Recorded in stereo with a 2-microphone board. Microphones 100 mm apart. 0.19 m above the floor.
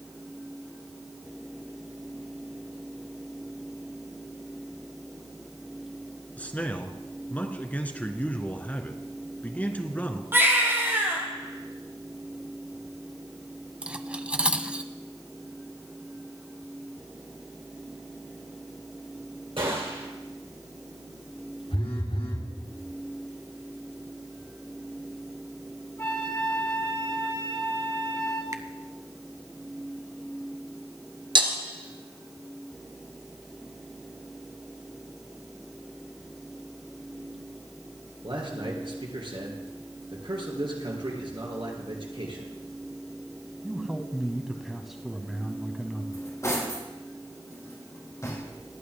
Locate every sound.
6.4 s a man speaking: 15° left (ahead or behind), 1.9 m
10.3 s a baby crying: 20° right (ahead or behind), 3 m
13.8 s cutlery clinking: 10° right (ahead or behind), 0.7 m
19.6 s a gunshot: 60° right (ahead or behind), 3.5 m
21.7 s a phone buzzing: 70° left (ahead or behind), 8.5 m
26.0 s a flute: 25° left (ahead or behind), 9 m
28.5 s a finger snap: 35° right (ahead or behind), 1.0 m
31.4 s breaking glass: 50° right (ahead or behind), 1.9 m
38.2 s a man speaking: 55° right (ahead or behind), 4 m
43.6 s a man speaking: 5° right (ahead or behind), 1.0 m
46.1 s cutlery clinking: 30° left (ahead or behind), 4 m